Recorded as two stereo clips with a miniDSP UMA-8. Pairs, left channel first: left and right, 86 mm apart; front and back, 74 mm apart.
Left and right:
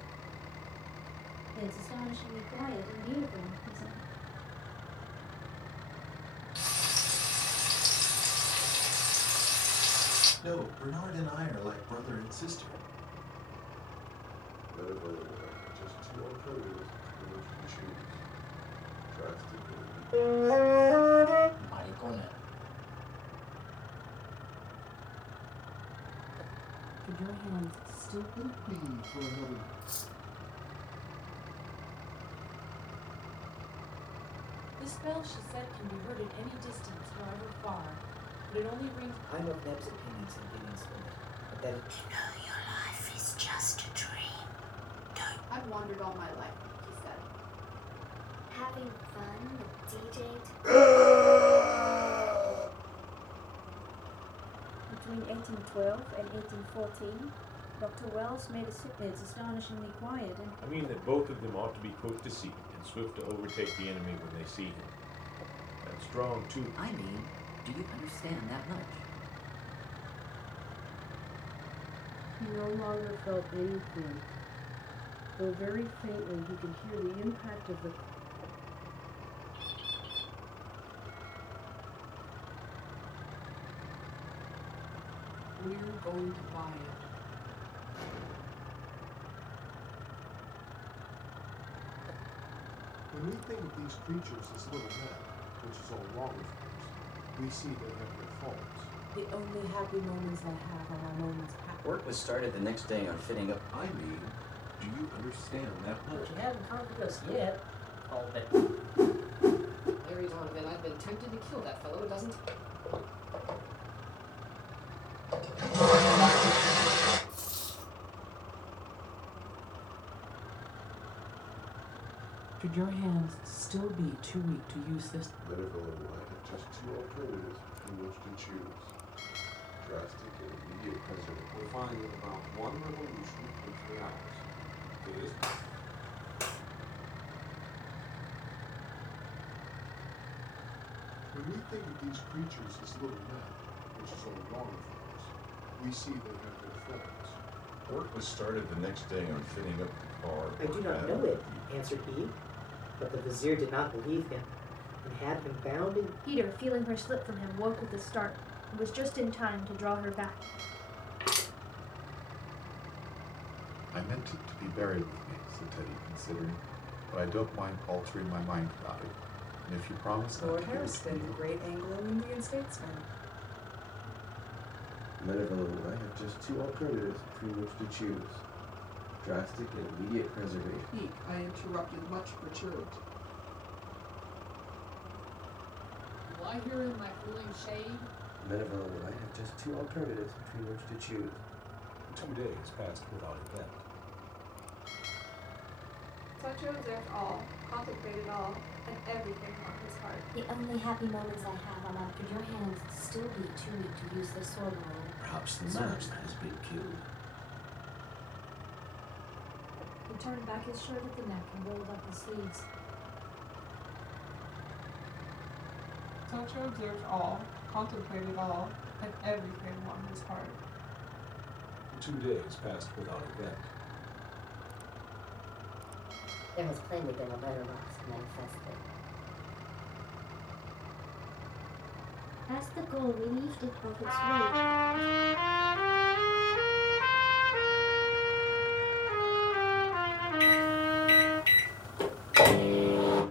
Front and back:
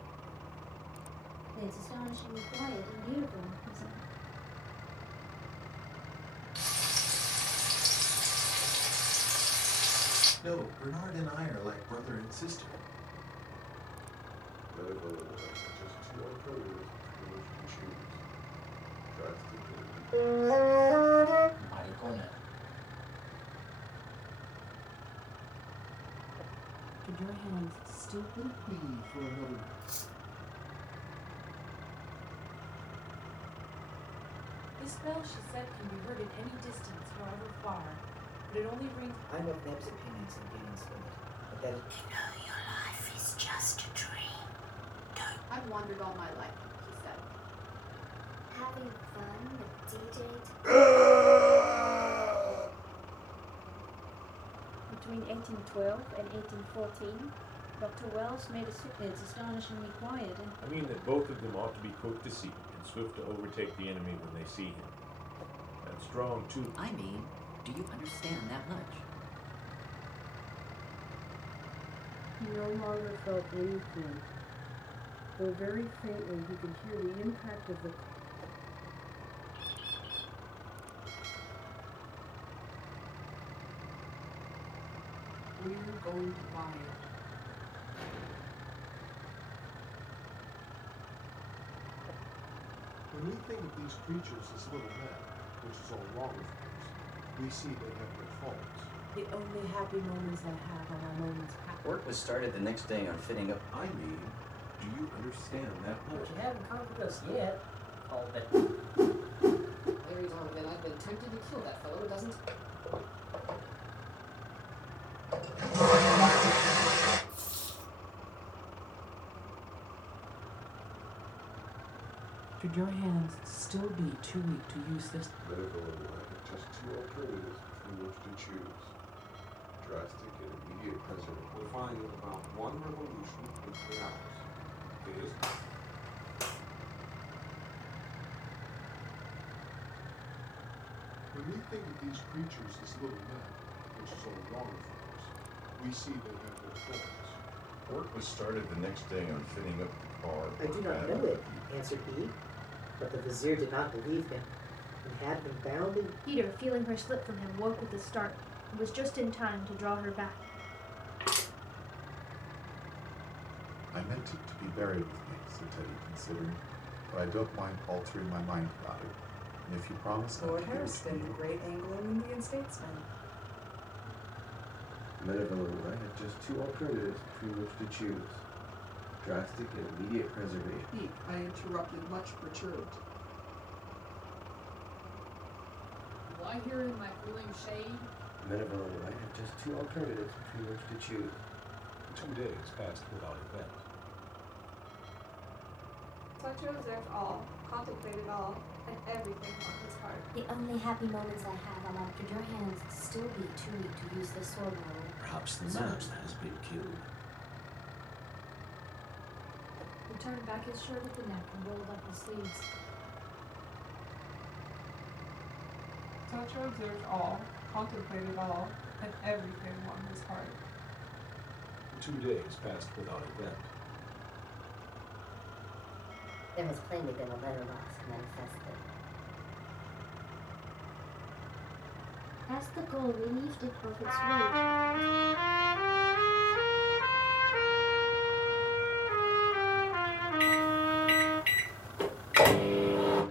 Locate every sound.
1.6 s a woman speaking: 145° left, 2 m; by 4.1 s 115° left, 1.2 m
6.5 s frying: 80° left, 2.0 m
10.4 s a man speaking: 70° left, 3 m
14.7 s a man speaking: 120° left, 2.0 m
20.1 s a flute: 145° right, 0.5 m
21.6 s a man speaking: 80° left, 3.5 m
27.0 s a woman speaking: 105° right, 1.2 m
28.4 s a man speaking: 50° left, 3.5 m
29.8 s cutlery clinking: 105° left, 0.8 m
34.8 s a woman speaking: 60° left, 2 m
39.3 s a man speaking: 115° left, 2.5 m
41.9 s whispering: 30° right, 1.1 m
45.5 s a woman speaking: 110° left, 2 m
48.5 s a woman speaking: 155° left, 2 m
50.6 s a shout: 65° left, 4 m
54.9 s a woman speaking: 120° left, 0.8 m
59.0 s a woman speaking: 115° left, 0.9 m
60.6 s a man speaking: 155° right, 0.8 m
66.8 s a man speaking: 85° left, 1.1 m
72.4 s a woman speaking: 30° left, 0.7 m
79.5 s a bird: 60° left, 2.5 m
85.6 s a woman speaking: 95° left, 2.5 m
87.9 s an explosion: 70° left, 0.7 m
93.1 s a man speaking: 120° left, 1.4 m
99.2 s a woman speaking: 110° left, 1.5 m
101.8 s a man speaking: 40° left, 1.6 m
103.7 s a man speaking: 45° left, 3.5 m
106.1 s a man speaking: 130° left, 2 m
108.5 s a whoosh: 140° left, 0.9 m
110.0 s a man speaking: 20° left, 1.3 m
112.5 s a toilet flushing: 135° left, 1.8 m
117.3 s a dropped coin: 65° left, 1.9 m
122.6 s a woman speaking: 125° right, 0.7 m
125.4 s a man speaking: 75° left, 4 m
131.5 s a man speaking: 110° left, 2.5 m
135.4 s a gunshot: 35° left, 1.1 m
141.3 s a man speaking: 110° left, 1.7 m
147.9 s a man speaking: 60° left, 3 m
150.6 s a man speaking: 155° left, 2.0 m
156.3 s a woman speaking: 140° left, 1.0 m
161.2 s crushing: 55° left, 1.7 m
163.9 s a man speaking: 155° left, 1.2 m
170.3 s a woman speaking: 40° left, 1.7 m
175.2 s a man speaking: 70° left, 1.6 m
180.9 s a woman speaking: 90° left, 3.5 m
186.3 s a woman speaking: 75° left, 3 m
188.4 s a man speaking: 55° right, 1.0 m
192.1 s a man speaking: 55° right, 1.1 m
196.4 s a woman speaking: 150° left, 1.3 m
200.3 s a woman speaking: 95° left, 2 m
202.2 s a woman speaking: 95° left, 2.5 m
205.2 s a man speaking: 80° left, 1.1 m
210.1 s a woman speaking: 125° left, 1.5 m
216.3 s a woman speaking: 50° left, 4 m
221.9 s a man speaking: 65° left, 2.5 m
226.6 s a woman speaking: 60° left, 4 m
232.5 s a woman speaking: 70° left, 3 m
234.0 s a trumpet: 50° left, 2.5 m
240.4 s a microwave: 115° left, 1.0 m